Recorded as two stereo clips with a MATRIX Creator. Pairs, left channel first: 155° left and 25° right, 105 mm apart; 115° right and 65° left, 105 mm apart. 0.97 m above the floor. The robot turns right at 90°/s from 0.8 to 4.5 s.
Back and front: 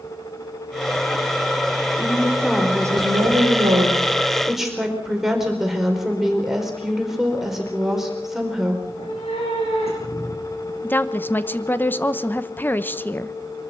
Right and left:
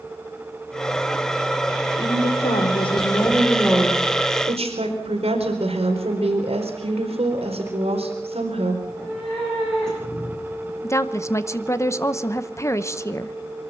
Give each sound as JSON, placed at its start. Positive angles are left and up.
{"t": 2.0, "sound": "a woman speaking", "azimuth_deg": -165, "distance_m": 4.5}
{"t": 8.8, "sound": "a cat meowing", "azimuth_deg": 160, "distance_m": 5.5}
{"t": 10.8, "sound": "a woman speaking", "azimuth_deg": -145, "distance_m": 0.9}